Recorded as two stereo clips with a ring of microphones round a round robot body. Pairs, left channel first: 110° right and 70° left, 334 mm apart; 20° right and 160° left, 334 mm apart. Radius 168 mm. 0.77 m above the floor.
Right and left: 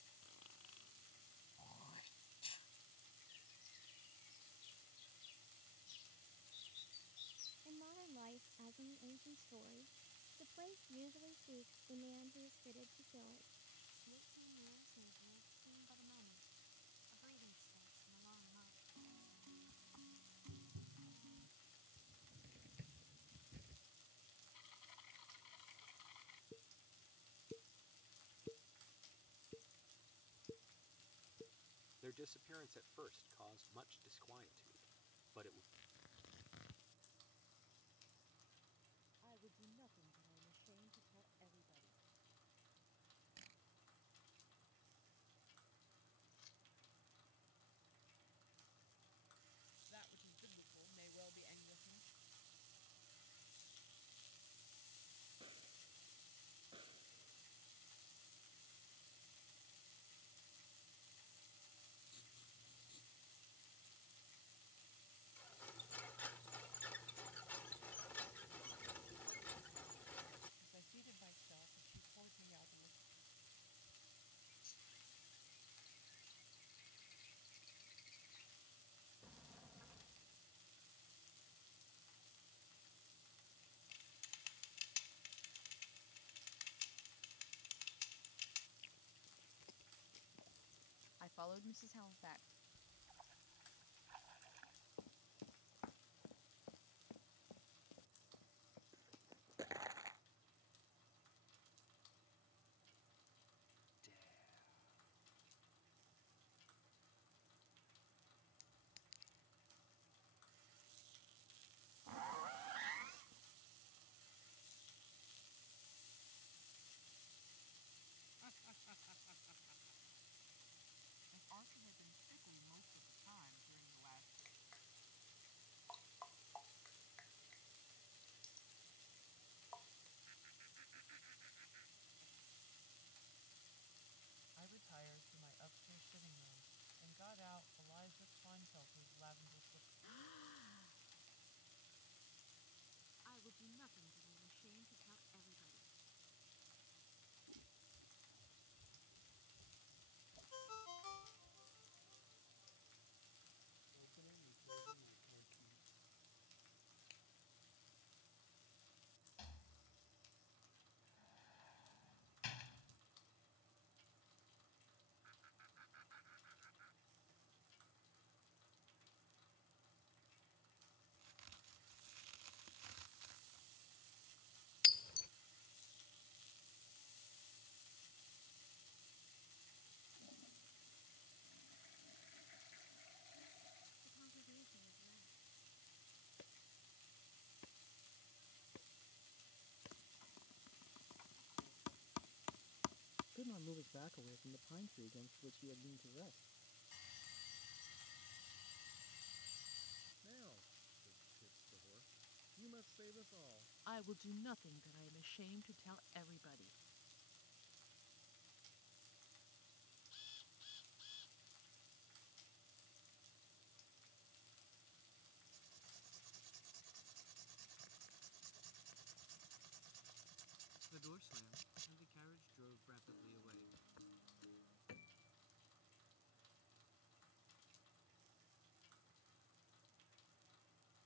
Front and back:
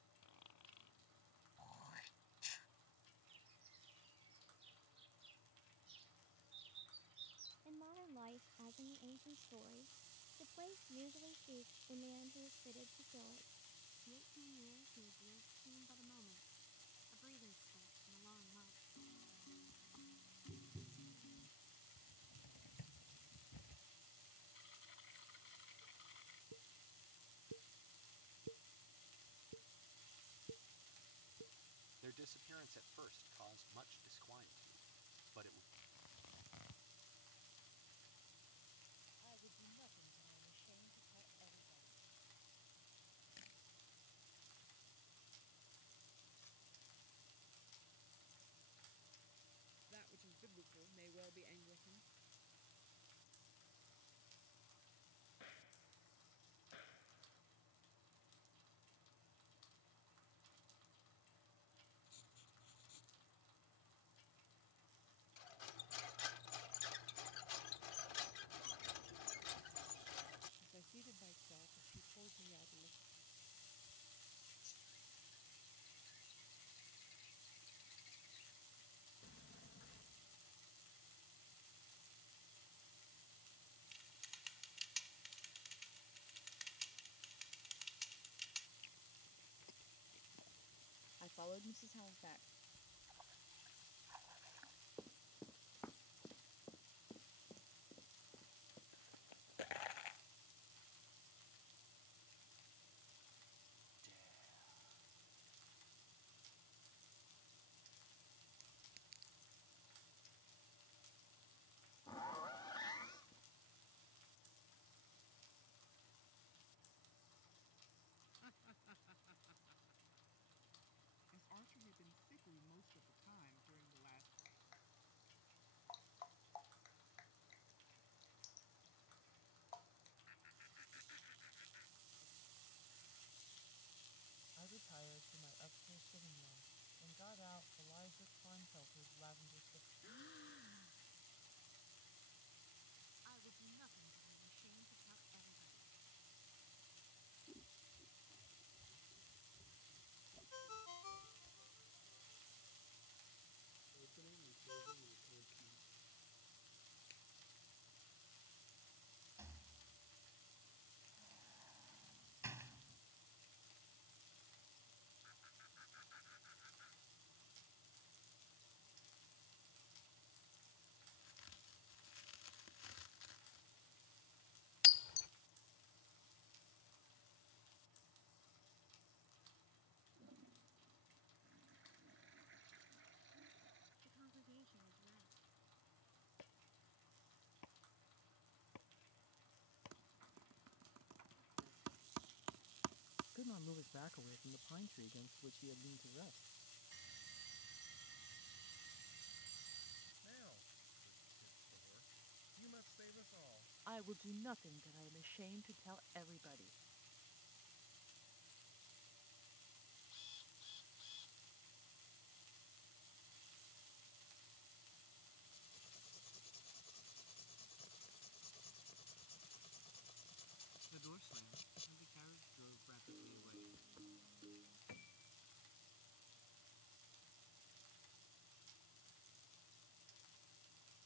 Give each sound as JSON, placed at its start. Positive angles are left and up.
{"t": 0.2, "sound": "a dropped coin", "azimuth_deg": -60}
{"t": 1.6, "sound": "throat clearing", "azimuth_deg": -40}
{"t": 3.3, "sound": "a bird", "azimuth_deg": -130}
{"t": 7.7, "sound": "a woman speaking", "azimuth_deg": 110}
{"t": 14.1, "sound": "a woman speaking", "azimuth_deg": 65}
{"t": 18.9, "sound": "a piano", "azimuth_deg": 30}
{"t": 20.5, "sound": "tapping", "azimuth_deg": 75}
{"t": 22.0, "sound": "a cupboard door", "azimuth_deg": 5}
{"t": 24.5, "sound": "typing on a keyboard", "azimuth_deg": -80}
{"t": 26.5, "sound": "a pop", "azimuth_deg": 165}
{"t": 32.0, "sound": "a man speaking", "azimuth_deg": 155}
{"t": 35.7, "sound": "tearing paper", "azimuth_deg": -55}
{"t": 39.2, "sound": "a woman speaking", "azimuth_deg": -15}
{"t": 43.4, "sound": "a camera shutter", "azimuth_deg": 25}
{"t": 46.3, "sound": "keys jangling", "azimuth_deg": -105}
{"t": 49.9, "sound": "a woman speaking", "azimuth_deg": -135}
{"t": 55.4, "sound": "a gunshot", "azimuth_deg": -10}
{"t": 62.0, "sound": "writing", "azimuth_deg": -35}
{"t": 65.4, "sound": "cutlery clinking", "azimuth_deg": -30}
{"t": 70.6, "sound": "a woman speaking", "azimuth_deg": -95}
{"t": 71.9, "sound": "tearing paper", "azimuth_deg": 65}
{"t": 74.4, "sound": "a bird", "azimuth_deg": -45}
{"t": 79.2, "sound": "a sliding door", "azimuth_deg": -15}
{"t": 83.9, "sound": "typing on a keyboard", "azimuth_deg": -115}
{"t": 88.8, "sound": "chewing", "azimuth_deg": -65}
{"t": 91.2, "sound": "a woman speaking", "azimuth_deg": -90}
{"t": 92.8, "sound": "a splash", "azimuth_deg": 75}
{"t": 95.0, "sound": "running footsteps", "azimuth_deg": -115}
{"t": 98.9, "sound": "a pop", "azimuth_deg": -15}
{"t": 104.0, "sound": "whispering", "azimuth_deg": -175}
{"t": 108.6, "sound": "a clink", "azimuth_deg": -140}
{"t": 112.1, "sound": "a zipper", "azimuth_deg": 55}
{"t": 118.4, "sound": "laughter", "azimuth_deg": -75}
{"t": 121.3, "sound": "a woman speaking", "azimuth_deg": 45}
{"t": 124.4, "sound": "dripping", "azimuth_deg": -25}
{"t": 130.3, "sound": "laughter", "azimuth_deg": 25}
{"t": 134.6, "sound": "a woman speaking", "azimuth_deg": 55}
{"t": 140.0, "sound": "a gasp", "azimuth_deg": -85}
{"t": 143.2, "sound": "a woman speaking", "azimuth_deg": 160}
{"t": 147.5, "sound": "scissors", "azimuth_deg": 65}
{"t": 150.5, "sound": "a ringtone", "azimuth_deg": -70}
{"t": 153.9, "sound": "keys jangling", "azimuth_deg": -80}
{"t": 159.4, "sound": "a rattle", "azimuth_deg": -120}
{"t": 165.2, "sound": "laughter", "azimuth_deg": 25}
{"t": 171.1, "sound": "a crack", "azimuth_deg": 25}
{"t": 174.8, "sound": "breaking glass", "azimuth_deg": -45}
{"t": 180.2, "sound": "a toilet flushing", "azimuth_deg": -145}
{"t": 184.1, "sound": "a woman speaking", "azimuth_deg": -150}
{"t": 186.4, "sound": "chopping", "azimuth_deg": -55}
{"t": 189.9, "sound": "typing on a keyboard", "azimuth_deg": -155}
{"t": 193.3, "sound": "a man speaking", "azimuth_deg": -40}
{"t": 196.9, "sound": "a bell", "azimuth_deg": -145}
{"t": 200.2, "sound": "a man speaking", "azimuth_deg": -10}
{"t": 203.9, "sound": "a woman speaking", "azimuth_deg": -120}
{"t": 210.1, "sound": "a drill", "azimuth_deg": -60}
{"t": 215.5, "sound": "writing", "azimuth_deg": 50}
{"t": 220.9, "sound": "a man speaking", "azimuth_deg": -65}
{"t": 223.1, "sound": "a piano", "azimuth_deg": -125}
{"t": 224.9, "sound": "a piano", "azimuth_deg": -60}